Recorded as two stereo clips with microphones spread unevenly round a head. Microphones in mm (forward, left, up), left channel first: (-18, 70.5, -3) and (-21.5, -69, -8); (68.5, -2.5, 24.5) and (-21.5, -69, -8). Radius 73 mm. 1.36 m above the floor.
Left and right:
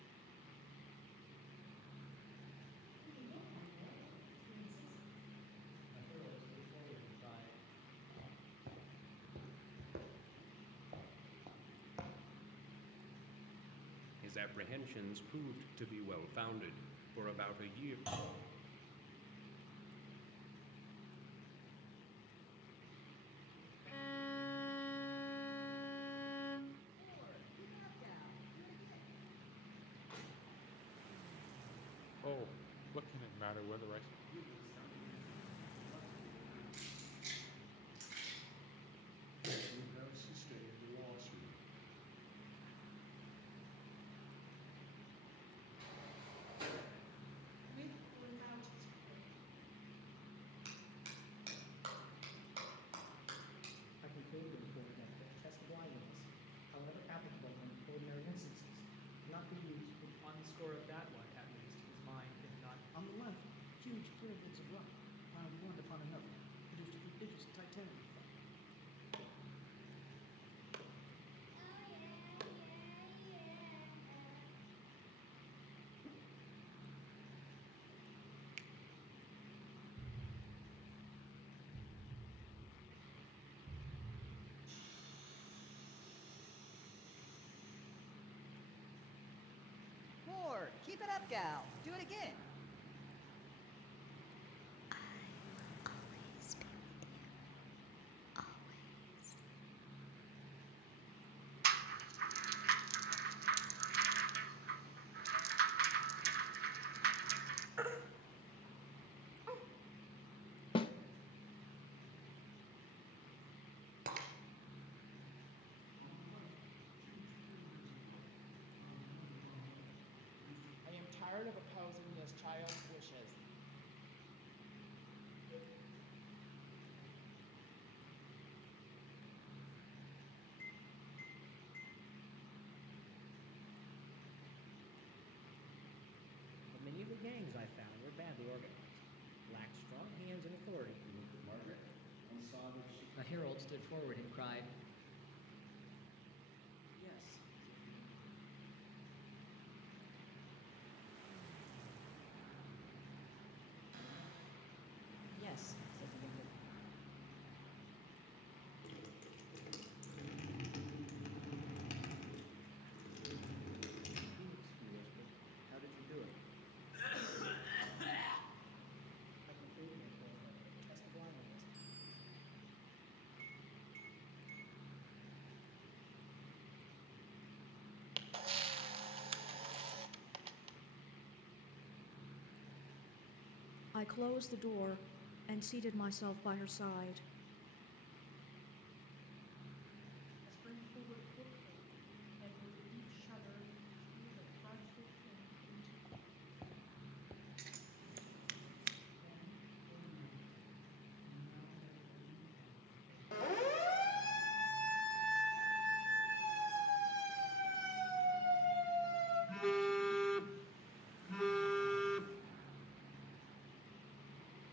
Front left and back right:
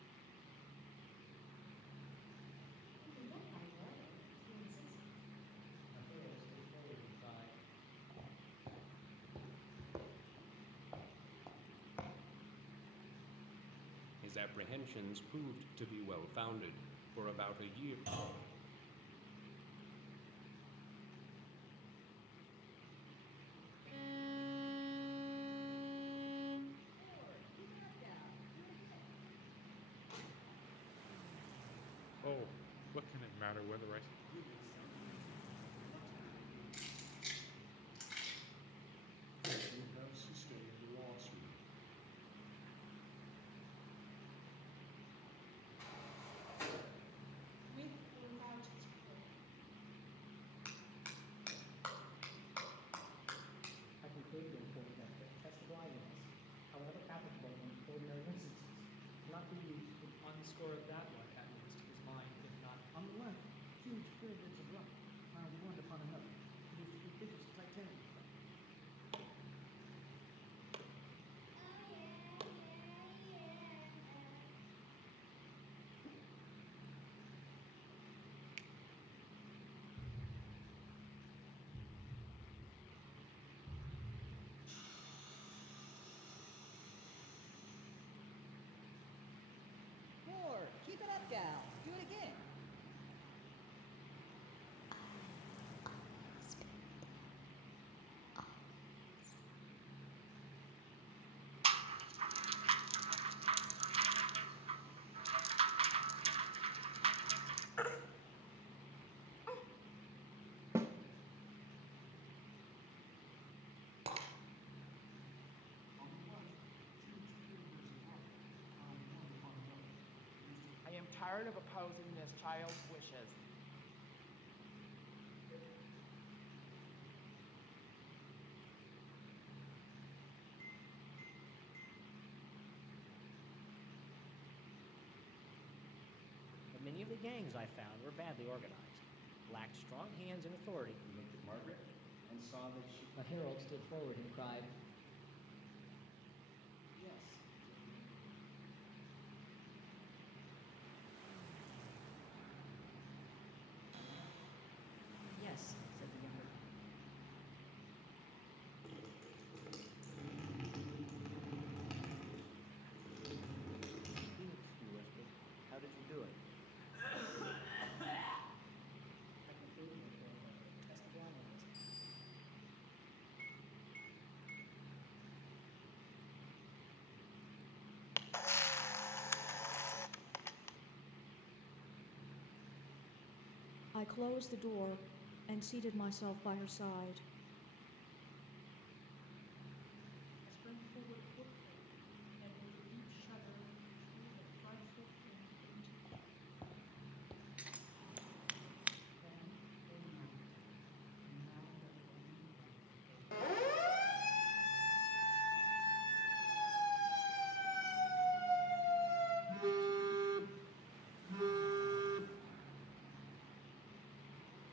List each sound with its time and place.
3.0 s a woman speaking: 40° right, 6.5 m
5.9 s a man speaking: 10° right, 6.5 m
8.1 s footsteps: 105° right, 4.5 m; by 12.1 s 20° right, 3 m
14.2 s a man speaking: 120° right, 1.1 m
18.1 s a clunk: 175° right, 6 m
23.9 s a violin: 165° left, 1.0 m
27.0 s a woman speaking: 65° left, 1.5 m
30.1 s crushing: 10° left, 5.5 m
32.2 s a man speaking: 35° left, 0.6 m
34.2 s a man speaking: 5° left, 3.5 m
36.7 s keys jangling: 45° right, 7 m
39.7 s a man speaking: 120° right, 3 m
45.8 s a sliding door: 30° right, 10 m
47.7 s a woman speaking: 110° right, 3.5 m
50.6 s a clap: 35° right, 6.5 m
54.0 s a man speaking: 120° left, 1.9 m
60.2 s a man speaking: 10° right, 2.5 m
62.9 s a man speaking: 145° left, 2 m
69.1 s chopping: 110° right, 1.8 m
71.5 s singing: 125° right, 4 m
76.0 s a whoosh: 10° left, 2.5 m
78.6 s a finger snap: 130° right, 0.9 m
80.0 s an explosion: 50° right, 0.7 m
84.7 s a hiss: 40° right, 8 m
90.3 s a woman speaking: straight behind, 1.1 m
94.9 s whispering: 105° left, 1.0 m
101.6 s a rattle: 105° right, 0.9 m
107.8 s a baby crying: 20° right, 1.4 m
110.8 s a snare drum: 135° left, 0.8 m
114.1 s breaking glass: 105° right, 2.5 m
116.0 s a man speaking: 85° right, 5.5 m
120.8 s a woman speaking: 40° right, 1.4 m
122.7 s a camera shutter: 140° left, 3 m
125.5 s a cowbell: 5° right, 10 m
130.6 s a microwave: 165° left, 5.5 m
136.7 s a man speaking: 60° right, 0.9 m
141.1 s a man speaking: 45° right, 2.5 m
143.2 s a man speaking: 100° left, 1.5 m
147.0 s a man speaking: 85° left, 2.5 m
153.9 s a cupboard door: 115° right, 3.5 m
155.4 s a man speaking: 40° left, 1.6 m
158.8 s dripping: 120° left, 3 m
164.4 s a man speaking: 70° right, 1.2 m
166.9 s a cough: 115° left, 2.5 m
169.5 s a man speaking: 130° right, 2.5 m
171.7 s a bicycle bell: straight ahead, 6 m
173.4 s a microwave: 40° right, 2 m
178.2 s a camera shutter: 40° right, 0.7 m
183.9 s a woman speaking: 65° left, 0.6 m
190.5 s a woman speaking: straight ahead, 3 m
196.1 s footsteps: 10° left, 1.8 m; by 197.4 s 25° right, 1.8 m
197.6 s scissors: 60° right, 0.8 m
199.1 s a woman speaking: 60° right, 5.5 m
203.3 s a siren: 55° left, 2 m; by 209.4 s 30° right, 6 m
209.5 s a phone buzzing: 160° left, 0.9 m